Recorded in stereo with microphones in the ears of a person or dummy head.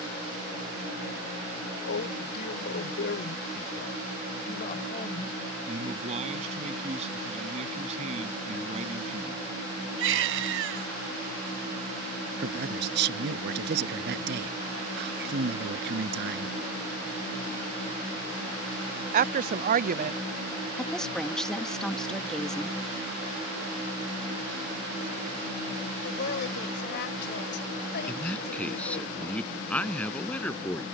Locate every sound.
1.8 s a man speaking: 65° left (ahead or behind); by 5.4 s 40° left (ahead or behind)
5.7 s a man speaking: 40° right (ahead or behind)
10.0 s a baby crying: 75° right (ahead or behind)
12.4 s a man speaking: 60° right (ahead or behind)
19.1 s a woman speaking: 40° right (ahead or behind)
20.8 s a woman speaking: 5° left (ahead or behind)
26.0 s a woman speaking: 60° left (ahead or behind)
28.1 s a man speaking: 5° left (ahead or behind)